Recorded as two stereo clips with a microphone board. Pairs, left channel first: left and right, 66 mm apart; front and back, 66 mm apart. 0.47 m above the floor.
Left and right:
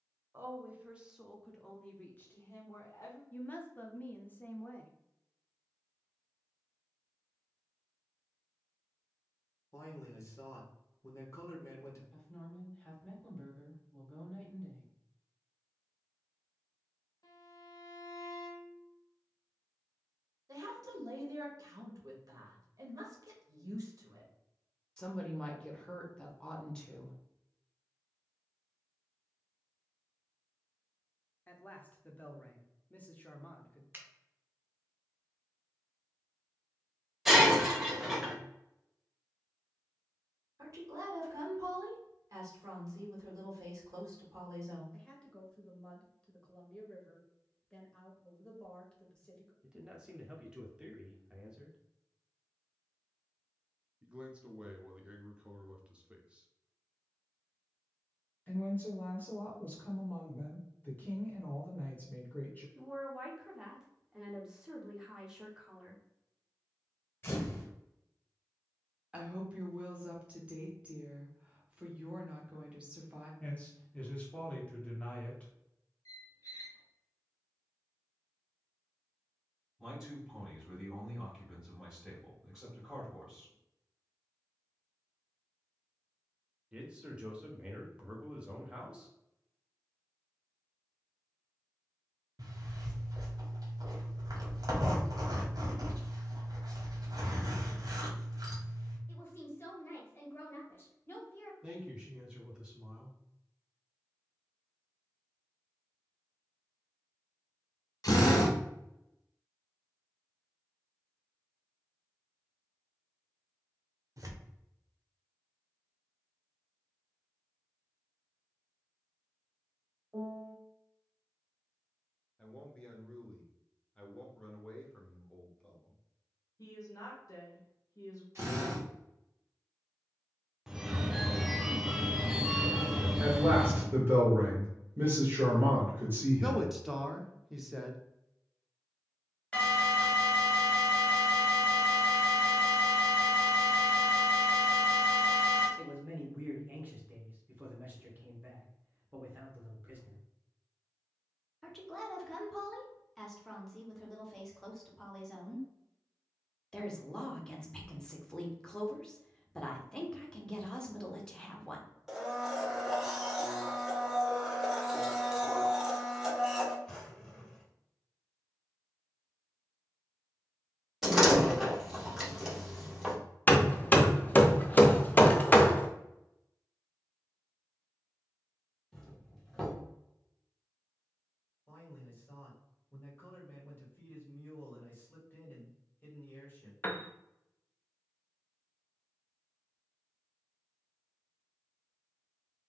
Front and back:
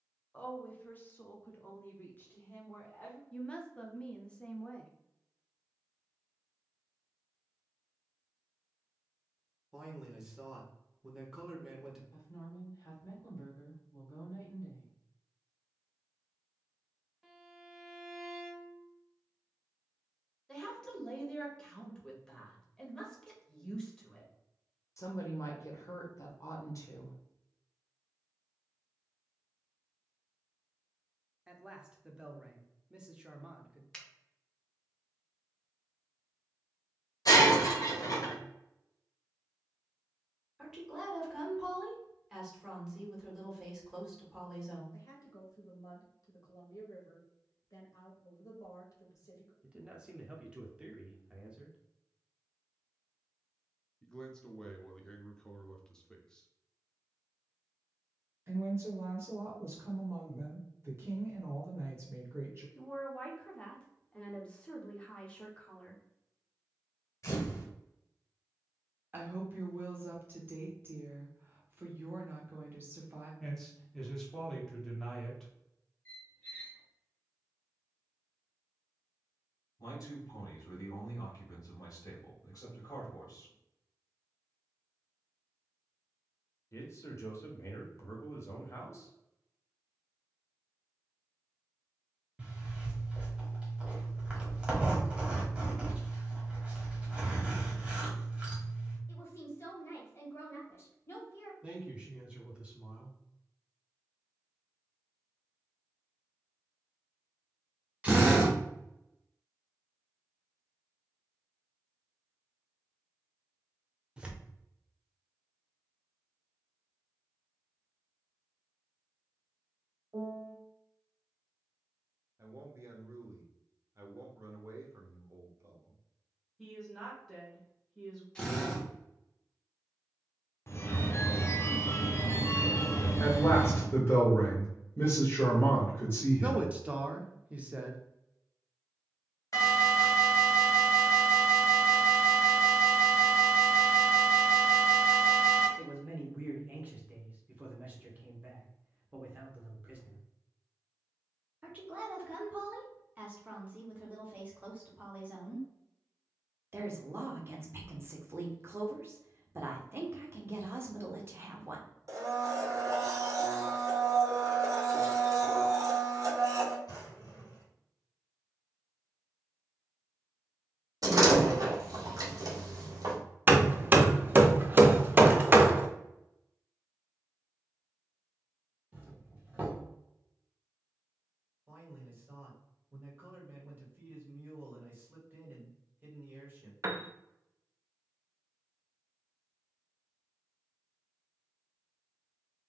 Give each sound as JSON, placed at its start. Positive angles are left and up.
{"t": 0.3, "sound": "a woman speaking", "azimuth_deg": -60, "distance_m": 1.0}
{"t": 3.3, "sound": "a woman speaking", "azimuth_deg": 55, "distance_m": 0.7}
{"t": 9.7, "sound": "a man speaking", "azimuth_deg": 100, "distance_m": 1.2}
{"t": 12.1, "sound": "a woman speaking", "azimuth_deg": 5, "distance_m": 2.0}
{"t": 17.2, "sound": "a violin", "azimuth_deg": 95, "distance_m": 1.1}
{"t": 20.5, "sound": "a woman speaking", "azimuth_deg": -80, "distance_m": 1.4}
{"t": 25.0, "sound": "a woman speaking", "azimuth_deg": 15, "distance_m": 1.1}
{"t": 31.5, "sound": "a man speaking", "azimuth_deg": 120, "distance_m": 0.7}
{"t": 33.9, "sound": "a finger snap", "azimuth_deg": -65, "distance_m": 0.8}
{"t": 37.2, "sound": "breaking glass", "azimuth_deg": -5, "distance_m": 1.3}
{"t": 40.6, "sound": "a woman speaking", "azimuth_deg": -100, "distance_m": 1.8}
{"t": 44.9, "sound": "a woman speaking", "azimuth_deg": 15, "distance_m": 1.5}
{"t": 49.6, "sound": "a man speaking", "azimuth_deg": -135, "distance_m": 0.8}
{"t": 54.0, "sound": "a man speaking", "azimuth_deg": -55, "distance_m": 0.7}
{"t": 58.5, "sound": "a woman speaking", "azimuth_deg": 145, "distance_m": 2.0}
{"t": 62.8, "sound": "a woman speaking", "azimuth_deg": -30, "distance_m": 1.1}
{"t": 67.2, "sound": "a camera shutter", "azimuth_deg": 35, "distance_m": 1.7}
{"t": 69.1, "sound": "a woman speaking", "azimuth_deg": -150, "distance_m": 1.3}
{"t": 73.4, "sound": "a man speaking", "azimuth_deg": 65, "distance_m": 1.2}
{"t": 76.0, "sound": "a squeak", "azimuth_deg": 65, "distance_m": 1.4}
{"t": 79.8, "sound": "a man speaking", "azimuth_deg": 0, "distance_m": 1.8}
{"t": 86.7, "sound": "a man speaking", "azimuth_deg": -20, "distance_m": 1.4}
{"t": 92.4, "sound": "a zipper", "azimuth_deg": -105, "distance_m": 1.4}
{"t": 99.1, "sound": "a woman speaking", "azimuth_deg": 40, "distance_m": 1.9}
{"t": 101.6, "sound": "a man speaking", "azimuth_deg": -140, "distance_m": 1.1}
{"t": 108.0, "sound": "a drill", "azimuth_deg": 115, "distance_m": 1.6}
{"t": 114.2, "sound": "tearing paper", "azimuth_deg": -105, "distance_m": 0.8}
{"t": 120.1, "sound": "a piano", "azimuth_deg": -145, "distance_m": 1.0}
{"t": 122.4, "sound": "a man speaking", "azimuth_deg": 160, "distance_m": 1.1}
{"t": 126.6, "sound": "a woman speaking", "azimuth_deg": 85, "distance_m": 1.3}
{"t": 128.3, "sound": "a drill", "azimuth_deg": -70, "distance_m": 1.6}
{"t": 130.7, "sound": "a phone ringing", "azimuth_deg": -15, "distance_m": 0.6}
{"t": 133.2, "sound": "a man speaking", "azimuth_deg": -45, "distance_m": 1.2}
{"t": 136.4, "sound": "a man speaking", "azimuth_deg": -165, "distance_m": 0.7}
{"t": 139.5, "sound": "an alarm", "azimuth_deg": 20, "distance_m": 1.9}
{"t": 145.8, "sound": "a man speaking", "azimuth_deg": -130, "distance_m": 1.3}
{"t": 151.6, "sound": "a woman speaking", "azimuth_deg": 175, "distance_m": 1.1}
{"t": 156.7, "sound": "a woman speaking", "azimuth_deg": 165, "distance_m": 0.9}
{"t": 162.1, "sound": "a blender", "azimuth_deg": -170, "distance_m": 1.0}
{"t": 166.9, "sound": "a drawer", "azimuth_deg": 10, "distance_m": 2.0}
{"t": 171.0, "sound": "a door slam", "azimuth_deg": -175, "distance_m": 1.7}
{"t": 173.5, "sound": "hammering", "azimuth_deg": 140, "distance_m": 0.5}
{"t": 178.9, "sound": "a doorbell", "azimuth_deg": 165, "distance_m": 1.3}
{"t": 181.7, "sound": "a man speaking", "azimuth_deg": 135, "distance_m": 1.9}
{"t": 186.8, "sound": "a piano", "azimuth_deg": 145, "distance_m": 0.5}